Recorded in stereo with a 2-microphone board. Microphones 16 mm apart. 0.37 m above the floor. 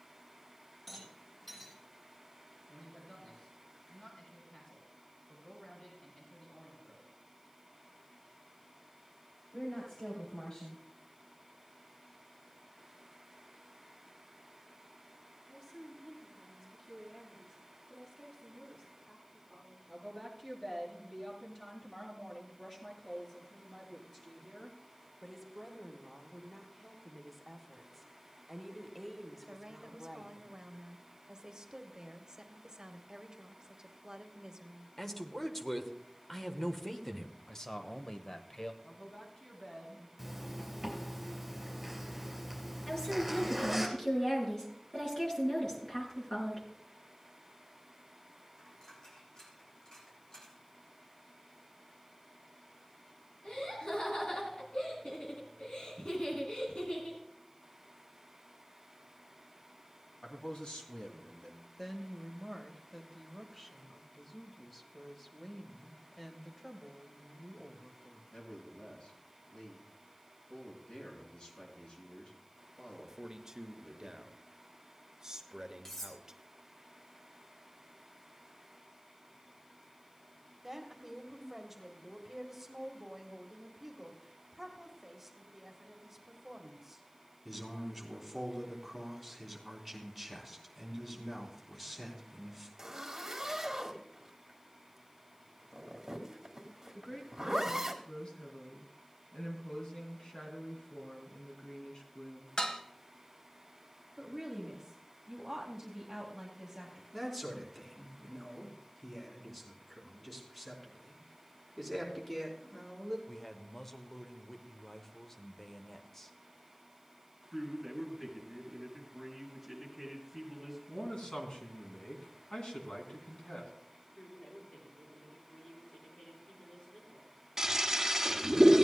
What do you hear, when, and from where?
0.9 s a rattle: 15° left (ahead or behind), 7.5 m
2.7 s a man speaking: 65° left (ahead or behind), 4 m
9.5 s a woman speaking: 55° left (ahead or behind), 2.5 m
15.5 s a woman speaking: 25° left (ahead or behind), 7 m
19.9 s a woman speaking: 20° left (ahead or behind), 6 m
25.2 s a woman speaking: 5° left (ahead or behind), 1.5 m
29.5 s a woman speaking: 40° right (ahead or behind), 1.2 m
35.0 s a man speaking: 15° left (ahead or behind), 1.1 m
37.5 s a man speaking: 35° left (ahead or behind), 1.1 m
38.8 s a woman speaking: 65° left (ahead or behind), 4 m
40.2 s a zipper: 5° right (ahead or behind), 3.5 m
42.9 s a woman speaking: 35° left (ahead or behind), 5.5 m
48.6 s a dropped coin: 40° left (ahead or behind), 4 m
53.4 s laughter: 60° left (ahead or behind), 3.5 m
60.2 s a man speaking: 60° left (ahead or behind), 2.5 m
61.8 s a woman speaking: 15° left (ahead or behind), 1.5 m
68.3 s a man speaking: 75° left (ahead or behind), 5 m
73.1 s a man speaking: 35° right (ahead or behind), 0.9 m
75.8 s cutlery clinking: 25° left (ahead or behind), 1.4 m
80.6 s a woman speaking: 15° right (ahead or behind), 1.8 m
87.5 s a man speaking: 5° left (ahead or behind), 3.5 m
92.8 s a zipper: 15° right (ahead or behind), 1.8 m
96.9 s a woman speaking: 55° left (ahead or behind), 3.5 m
102.6 s dishes clattering: 55° left (ahead or behind), 1.2 m
104.2 s a woman speaking: centre (ahead or behind), 1.9 m
107.1 s a man speaking: 10° left (ahead or behind), 3.5 m
113.3 s a man speaking: 20° left (ahead or behind), 0.9 m
117.5 s a man speaking: centre (ahead or behind), 5.5 m
120.9 s a man speaking: 75° left (ahead or behind), 3 m
124.2 s a man speaking: 80° left, 7 m
127.6 s a toilet flushing: 25° right (ahead or behind), 1.4 m